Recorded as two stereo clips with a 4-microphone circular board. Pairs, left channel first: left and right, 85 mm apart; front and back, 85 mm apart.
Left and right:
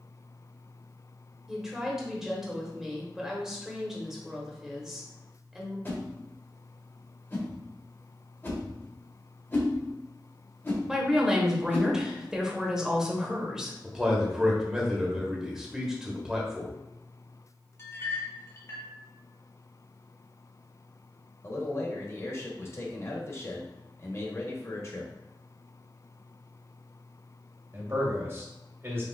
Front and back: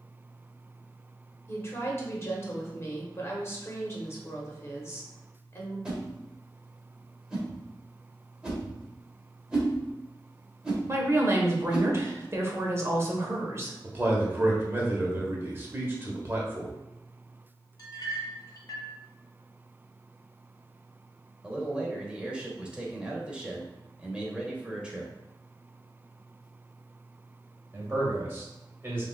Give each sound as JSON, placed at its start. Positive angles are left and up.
{"t": 1.5, "sound": "a woman speaking", "azimuth_deg": -10, "distance_m": 1.2}
{"t": 5.8, "sound": "a whoosh", "azimuth_deg": 115, "distance_m": 1.5}
{"t": 10.9, "sound": "a woman speaking", "azimuth_deg": -165, "distance_m": 1.0}
{"t": 13.8, "sound": "a man speaking", "azimuth_deg": -165, "distance_m": 1.2}
{"t": 17.8, "sound": "a clink", "azimuth_deg": 40, "distance_m": 1.5}
{"t": 21.4, "sound": "a man speaking", "azimuth_deg": 110, "distance_m": 1.1}
{"t": 27.7, "sound": "a man speaking", "azimuth_deg": -130, "distance_m": 1.8}